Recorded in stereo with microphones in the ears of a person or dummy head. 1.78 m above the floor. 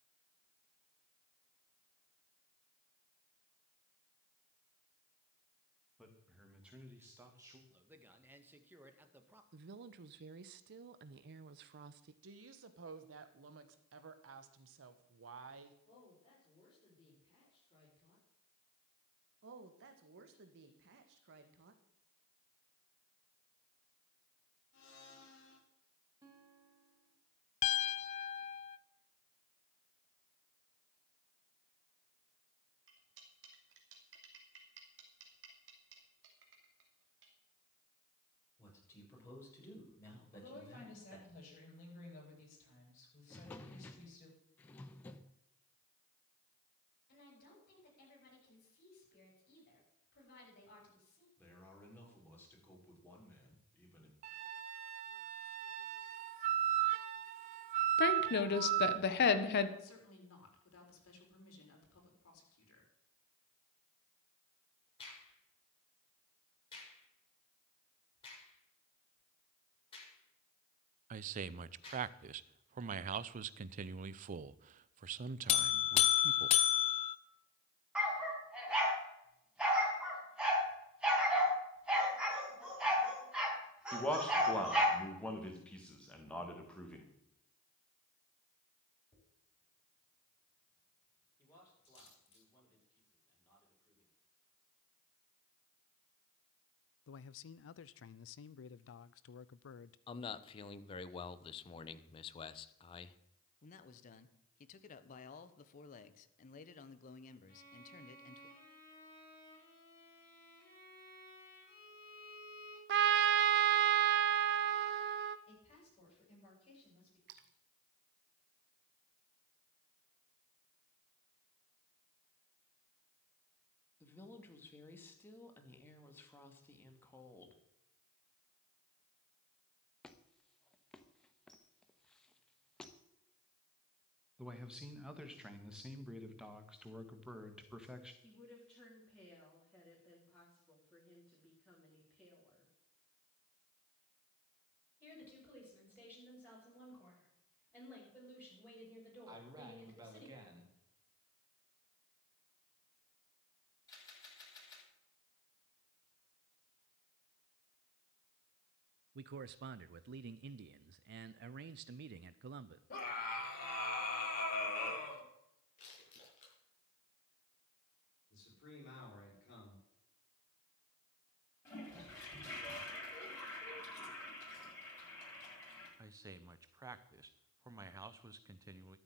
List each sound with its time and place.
6.0 s a man speaking: centre (ahead or behind), 3 m; by 7.6 s 20° right (ahead or behind), 2.5 m
7.7 s a man speaking: 15° right (ahead or behind), 1.9 m
9.5 s a woman speaking: 55° right (ahead or behind), 0.9 m
12.2 s a woman speaking: 80° right, 1.6 m
15.8 s a woman speaking: 30° left (ahead or behind), 5.5 m
19.4 s a woman speaking: 60° right (ahead or behind), 1.9 m
24.7 s a blender: 75° left (ahead or behind), 4 m
26.2 s a guitar: 20° right (ahead or behind), 3.5 m
27.6 s a piano: 40° left (ahead or behind), 0.6 m
32.9 s cutlery clinking: 65° right (ahead or behind), 2.5 m
38.6 s a man speaking: 20° left (ahead or behind), 7 m
40.3 s a woman speaking: 45° left (ahead or behind), 9 m
43.3 s a drawer: 15° left (ahead or behind), 0.9 m
47.1 s a woman speaking: 60° left (ahead or behind), 8.5 m
51.4 s a man speaking: 10° left (ahead or behind), 6 m
54.2 s a flute: 40° right (ahead or behind), 0.6 m
58.0 s a woman speaking: 65° left (ahead or behind), 1.6 m
59.8 s a woman speaking: 85° left, 4.5 m
65.0 s a crack: 30° left (ahead or behind), 8 m
71.1 s a man speaking: 45° right (ahead or behind), 0.7 m
75.5 s a buzzer: 40° left (ahead or behind), 1.0 m
78.0 s a dog barking: 5° right (ahead or behind), 4.5 m
83.9 s a man speaking: 5° left (ahead or behind), 3 m
89.1 s a dropped coin: 25° left (ahead or behind), 4 m
91.4 s a man speaking: 15° left (ahead or behind), 7.5 m
97.1 s a man speaking: 70° left (ahead or behind), 0.7 m
100.1 s a man speaking: 30° left (ahead or behind), 1.1 m
103.6 s a man speaking: 45° left (ahead or behind), 1.3 m
107.5 s a violin: 55° left (ahead or behind), 9.5 m
112.9 s a trumpet: 60° right (ahead or behind), 1.0 m
115.5 s a woman speaking: 35° left (ahead or behind), 8 m
117.3 s a splash: 55° right (ahead or behind), 1.1 m
124.0 s a woman speaking: 10° left (ahead or behind), 2.5 m
130.0 s a squeak: 10° left (ahead or behind), 1.1 m
134.4 s a man speaking: 5° right (ahead or behind), 1.8 m
138.2 s a woman speaking: centre (ahead or behind), 3.5 m
145.0 s a woman speaking: 10° left (ahead or behind), 7 m
149.3 s a man speaking: 20° right (ahead or behind), 3.5 m
153.9 s a camera shutter: 20° left (ahead or behind), 9 m
159.2 s a man speaking: 55° right (ahead or behind), 0.6 m
162.9 s a scream: 50° left (ahead or behind), 5.5 m
165.8 s crushing: 40° left (ahead or behind), 6.5 m
168.3 s a man speaking: 65° left (ahead or behind), 6.5 m
171.7 s a toilet flushing: 15° left (ahead or behind), 9 m
176.0 s a man speaking: 20° right (ahead or behind), 0.9 m